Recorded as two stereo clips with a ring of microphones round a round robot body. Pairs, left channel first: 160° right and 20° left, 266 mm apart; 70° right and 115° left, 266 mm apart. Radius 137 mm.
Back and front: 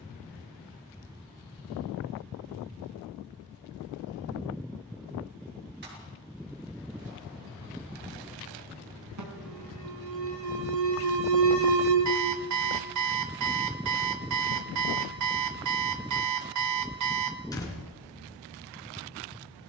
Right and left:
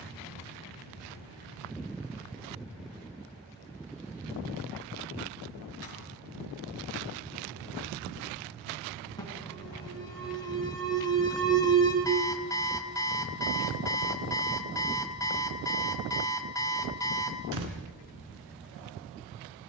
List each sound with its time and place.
5.8 s a pop: 30° right, 6.5 m
9.2 s an alarm: 10° left, 3.5 m
12.1 s an alarm clock: 10° left, 1.4 m
17.5 s a door slam: 125° left, 4 m